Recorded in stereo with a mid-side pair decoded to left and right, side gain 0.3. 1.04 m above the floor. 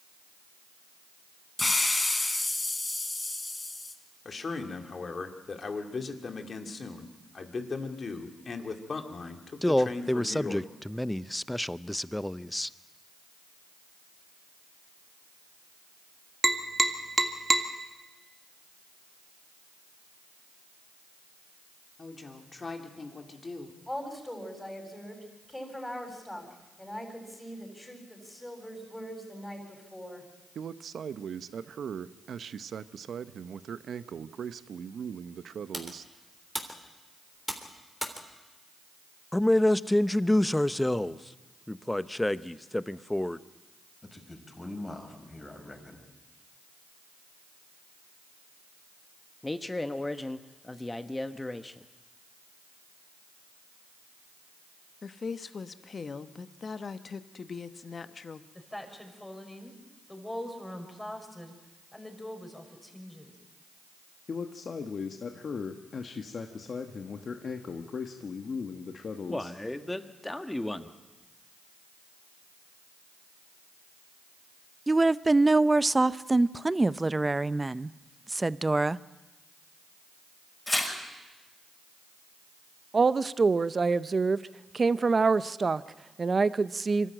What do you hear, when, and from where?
1.6 s a hiss: 30° left, 2.5 m
4.2 s a man speaking: 55° left, 2.5 m
9.6 s a man speaking: 10° left, 0.6 m
16.4 s tapping: 30° right, 1.9 m
22.0 s a woman speaking: 40° left, 3.5 m
23.9 s a woman speaking: 15° left, 7.5 m
30.6 s a man speaking: 70° right, 0.8 m
35.7 s typing on a keyboard: 5° right, 3.5 m
39.3 s a man speaking: 15° left, 0.8 m
44.0 s a man speaking: 30° left, 6 m
49.4 s a man speaking: 20° left, 1.0 m
55.0 s a woman speaking: 50° left, 1.1 m
58.5 s a woman speaking: 15° left, 6 m
64.3 s a man speaking: 60° left, 1.3 m
69.3 s a man speaking: 15° left, 1.6 m
74.9 s a woman speaking: 20° right, 0.6 m
80.7 s tearing paper: 15° left, 6.5 m
82.9 s a woman speaking: 40° right, 0.7 m